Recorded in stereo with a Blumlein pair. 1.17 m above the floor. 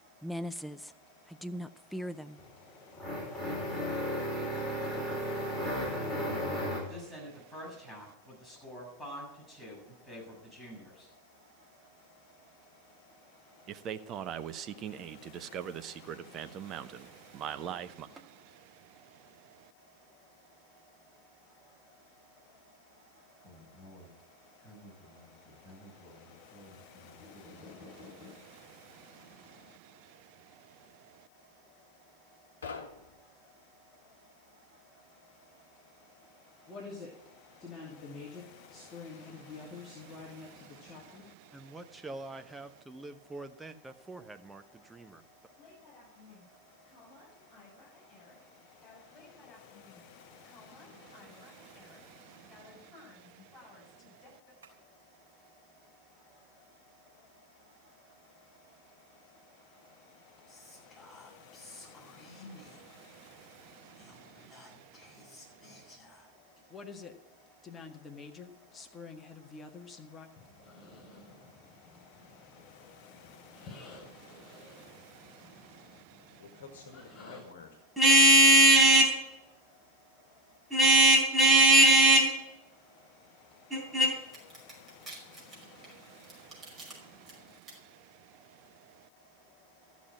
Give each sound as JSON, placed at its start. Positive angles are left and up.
{"t": 0.2, "sound": "a woman speaking", "azimuth_deg": 0, "distance_m": 0.5}
{"t": 2.4, "sound": "a drill", "azimuth_deg": 0, "distance_m": 4.5}
{"t": 6.9, "sound": "a woman speaking", "azimuth_deg": 5, "distance_m": 7.0}
{"t": 13.7, "sound": "a man speaking", "azimuth_deg": -35, "distance_m": 0.8}
{"t": 18.2, "sound": "tapping", "azimuth_deg": -15, "distance_m": 1.5}
{"t": 23.4, "sound": "a man speaking", "azimuth_deg": 5, "distance_m": 8.5}
{"t": 27.2, "sound": "knocking", "azimuth_deg": 25, "distance_m": 8.0}
{"t": 32.6, "sound": "knocking", "azimuth_deg": 65, "distance_m": 1.3}
{"t": 36.7, "sound": "a woman speaking", "azimuth_deg": 20, "distance_m": 2.5}
{"t": 41.5, "sound": "a man speaking", "azimuth_deg": -10, "distance_m": 1.0}
{"t": 43.8, "sound": "a man speaking", "azimuth_deg": -10, "distance_m": 1.0}
{"t": 45.6, "sound": "a woman speaking", "azimuth_deg": 35, "distance_m": 6.5}
{"t": 49.1, "sound": "a woman speaking", "azimuth_deg": 25, "distance_m": 8.0}
{"t": 54.6, "sound": "tapping", "azimuth_deg": -65, "distance_m": 4.0}
{"t": 60.5, "sound": "whispering", "azimuth_deg": 15, "distance_m": 9.0}
{"t": 66.7, "sound": "a woman speaking", "azimuth_deg": 20, "distance_m": 1.7}
{"t": 70.4, "sound": "breathing", "azimuth_deg": 30, "distance_m": 5.5}
{"t": 76.4, "sound": "a man speaking", "azimuth_deg": 60, "distance_m": 1.8}
{"t": 78.0, "sound": "a car horn", "azimuth_deg": -5, "distance_m": 3.5}
{"t": 84.3, "sound": "a crack", "azimuth_deg": -20, "distance_m": 5.5}